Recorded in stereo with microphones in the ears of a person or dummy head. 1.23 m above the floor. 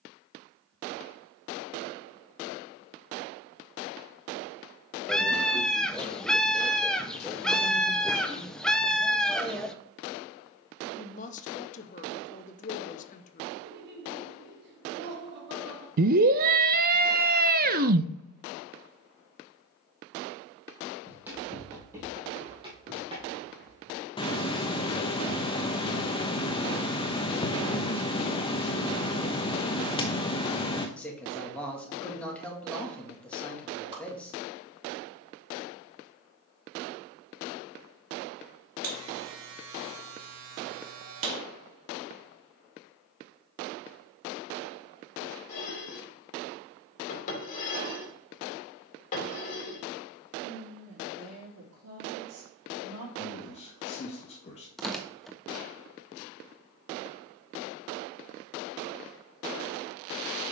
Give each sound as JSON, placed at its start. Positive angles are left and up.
{"t": 5.1, "sound": "a scream", "side_deg": -5, "distance_m": 0.5}
{"t": 11.0, "sound": "a woman speaking", "side_deg": 35, "distance_m": 0.7}
{"t": 13.6, "sound": "laughter", "side_deg": -55, "distance_m": 3.0}
{"t": 16.0, "sound": "a scream", "side_deg": -45, "distance_m": 0.5}
{"t": 21.0, "sound": "running footsteps", "side_deg": -10, "distance_m": 3.0}
{"t": 24.2, "sound": "a hiss", "side_deg": 20, "distance_m": 0.9}
{"t": 31.0, "sound": "a man speaking", "side_deg": 10, "distance_m": 1.9}
{"t": 33.9, "sound": "a whoosh", "side_deg": -25, "distance_m": 4.0}
{"t": 38.8, "sound": "a buzzer", "side_deg": -80, "distance_m": 1.1}
{"t": 45.5, "sound": "dishes clattering", "side_deg": 50, "distance_m": 2.0}
{"t": 50.4, "sound": "a woman speaking", "side_deg": -80, "distance_m": 3.0}
{"t": 53.2, "sound": "a man speaking", "side_deg": 30, "distance_m": 1.4}
{"t": 54.8, "sound": "tearing paper", "side_deg": -5, "distance_m": 0.6}